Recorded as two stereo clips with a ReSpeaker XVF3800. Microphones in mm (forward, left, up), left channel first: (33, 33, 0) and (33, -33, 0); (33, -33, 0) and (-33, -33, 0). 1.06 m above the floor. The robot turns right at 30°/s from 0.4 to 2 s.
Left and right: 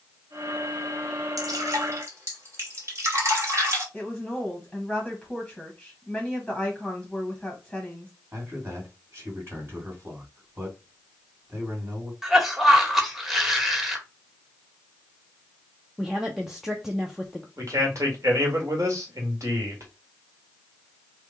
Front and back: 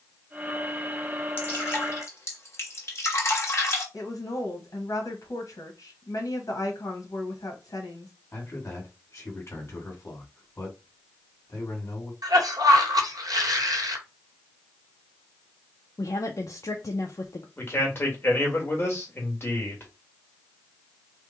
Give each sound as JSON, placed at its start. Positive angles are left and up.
{"t": 1.4, "sound": "dripping", "azimuth_deg": -65, "distance_m": 1.5}
{"t": 3.9, "sound": "a woman speaking", "azimuth_deg": 5, "distance_m": 1.3}
{"t": 8.3, "sound": "a man speaking", "azimuth_deg": -45, "distance_m": 2.0}
{"t": 12.2, "sound": "a cough", "azimuth_deg": 180, "distance_m": 1.3}
{"t": 16.0, "sound": "a woman speaking", "azimuth_deg": -5, "distance_m": 0.6}
{"t": 17.6, "sound": "a man speaking", "azimuth_deg": -50, "distance_m": 1.8}